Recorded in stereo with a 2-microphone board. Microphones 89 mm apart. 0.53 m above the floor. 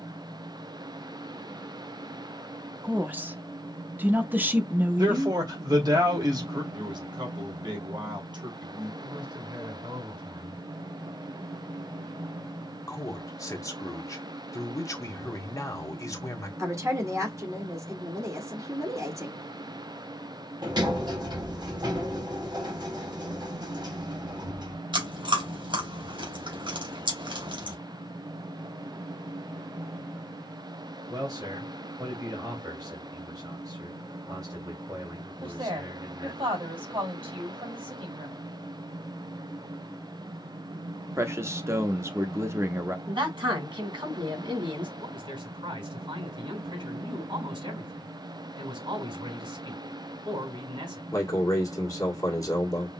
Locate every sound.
2.8 s a woman speaking: 20° right (ahead or behind), 0.6 m
5.0 s a man speaking: 45° right (ahead or behind), 2 m
6.7 s a man speaking: 55° right (ahead or behind), 2 m
9.0 s a man speaking: 60° right (ahead or behind), 2.5 m
12.9 s a man speaking: 40° left (ahead or behind), 1.1 m
16.6 s a woman speaking: 30° right (ahead or behind), 1.4 m
20.6 s a sliding door: 50° right (ahead or behind), 1.9 m
24.9 s chewing: 60° right (ahead or behind), 3 m
31.1 s a man speaking: 40° right (ahead or behind), 1.9 m
35.4 s a woman speaking: 70° right (ahead or behind), 4 m
41.2 s a man speaking: 30° right (ahead or behind), 0.7 m
43.1 s a man speaking: 65° right (ahead or behind), 2.5 m
45.0 s a man speaking: 60° right (ahead or behind), 3.5 m
51.1 s a man speaking: 40° left (ahead or behind), 1.6 m